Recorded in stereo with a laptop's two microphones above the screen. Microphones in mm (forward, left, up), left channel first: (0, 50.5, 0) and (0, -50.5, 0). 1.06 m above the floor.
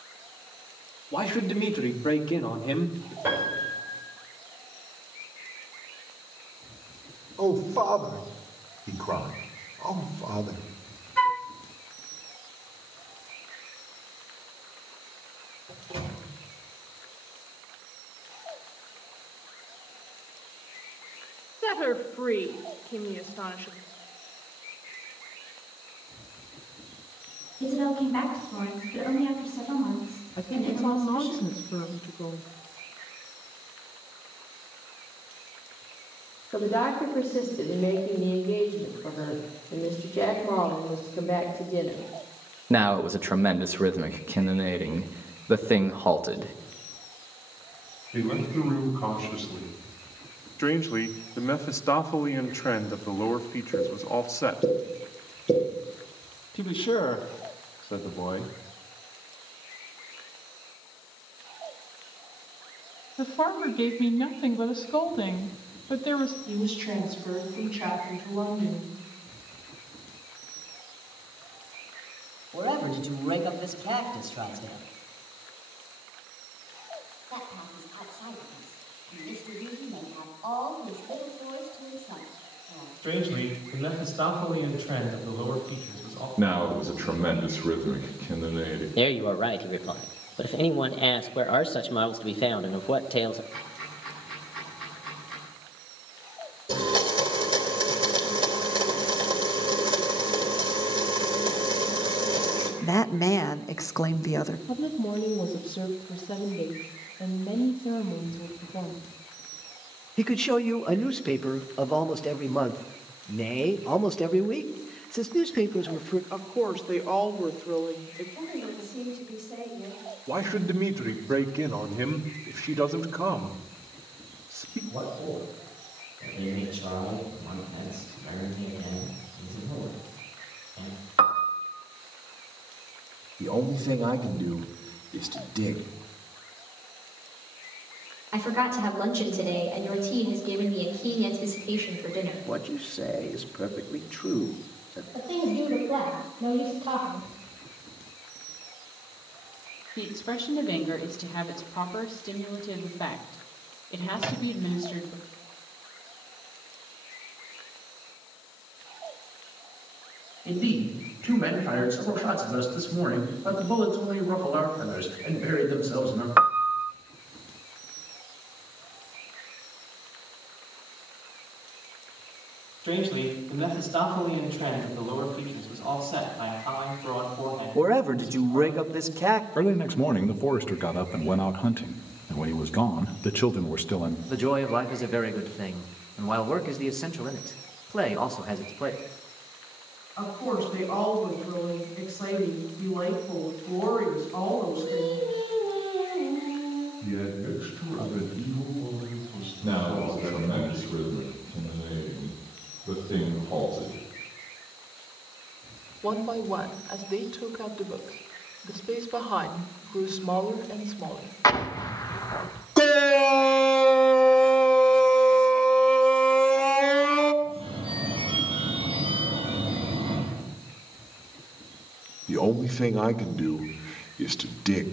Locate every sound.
1.1 s a man speaking: 55° left (ahead or behind), 1.8 m
3.2 s a piano: 25° right (ahead or behind), 5 m
7.4 s a man speaking: 35° right (ahead or behind), 2.5 m
11.2 s a flute: 10° left (ahead or behind), 0.5 m
15.7 s a microwave: 80° right, 3.5 m
21.6 s a woman speaking: 20° left (ahead or behind), 1.8 m
27.6 s a woman speaking: 10° left (ahead or behind), 8.5 m
30.4 s a woman speaking: 50° left (ahead or behind), 1.0 m
36.5 s a woman speaking: 30° left (ahead or behind), 1.9 m
42.7 s a man speaking: 25° right (ahead or behind), 0.8 m
48.1 s a man speaking: 5° left (ahead or behind), 5 m
50.6 s a man speaking: 30° left (ahead or behind), 1.3 m
53.7 s a pop: 5° left (ahead or behind), 5.5 m
56.5 s a man speaking: 65° left (ahead or behind), 1.3 m
63.2 s a woman speaking: 55° left (ahead or behind), 1.7 m
66.5 s a woman speaking: 10° right (ahead or behind), 7 m
72.5 s a man speaking: 70° right (ahead or behind), 3.5 m
77.3 s a woman speaking: 85° right, 6 m
83.0 s a man speaking: 50° right (ahead or behind), 5 m
86.4 s a man speaking: 20° right (ahead or behind), 1.5 m
89.0 s a man speaking: 70° left (ahead or behind), 0.9 m
93.5 s ticking: 5° left (ahead or behind), 9.5 m
96.7 s a blender: 65° right (ahead or behind), 3 m
102.8 s a woman speaking: 35° left (ahead or behind), 0.9 m
104.7 s a woman speaking: 60° left (ahead or behind), 1.5 m
110.2 s a man speaking: 5° left (ahead or behind), 0.9 m
116.3 s a woman speaking: 5° right (ahead or behind), 2 m
118.3 s a woman speaking: 5° right (ahead or behind), 6 m
120.3 s a man speaking: 35° right (ahead or behind), 1.8 m
124.9 s a man speaking: 55° right (ahead or behind), 6 m
131.2 s a piano: 65° right (ahead or behind), 1.1 m
133.4 s a man speaking: 55° right (ahead or behind), 2.5 m
138.3 s a woman speaking: 25° right (ahead or behind), 3.5 m
142.5 s a man speaking: 10° left (ahead or behind), 1.7 m
145.1 s a woman speaking: 70° right (ahead or behind), 5 m
150.0 s a woman speaking: 45° left (ahead or behind), 1.8 m
154.2 s a microwave: 10° right (ahead or behind), 1.6 m
160.4 s a man speaking: 25° right (ahead or behind), 5 m
166.4 s a piano: 20° right (ahead or behind), 0.5 m
172.8 s a man speaking: 65° right (ahead or behind), 8 m
177.8 s a man speaking: 30° right (ahead or behind), 1.5 m
179.6 s a man speaking: 20° left (ahead or behind), 0.8 m
184.3 s a man speaking: 5° left (ahead or behind), 1.2 m
190.2 s a woman speaking: 30° left (ahead or behind), 8 m
194.8 s singing: 85° right, 6.5 m
197.0 s a man speaking: 20° right (ahead or behind), 6 m
199.6 s a man speaking: 45° right (ahead or behind), 6 m
206.0 s a woman speaking: 10° right (ahead or behind), 2.5 m
211.4 s an explosion: 35° left (ahead or behind), 0.7 m
212.8 s a shout: 10° left (ahead or behind), 2.0 m
217.4 s a phone ringing: 70° right (ahead or behind), 4.5 m
222.3 s a man speaking: centre (ahead or behind), 1.6 m